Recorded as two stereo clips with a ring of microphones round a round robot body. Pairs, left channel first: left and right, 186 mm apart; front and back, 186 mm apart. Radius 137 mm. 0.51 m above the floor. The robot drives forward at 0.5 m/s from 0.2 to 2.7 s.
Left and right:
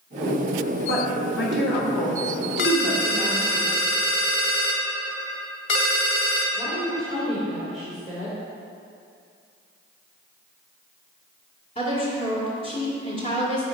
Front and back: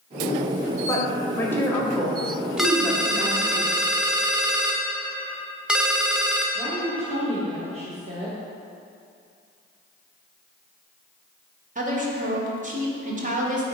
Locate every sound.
0.9 s a woman speaking: 70° left, 2 m; by 3.6 s 95° left, 2 m
2.6 s a ringtone: 90° left, 1.0 m; by 6.5 s 95° left, 1.0 m
6.5 s a woman speaking: 175° right, 1.4 m
11.8 s a woman speaking: 145° left, 1.6 m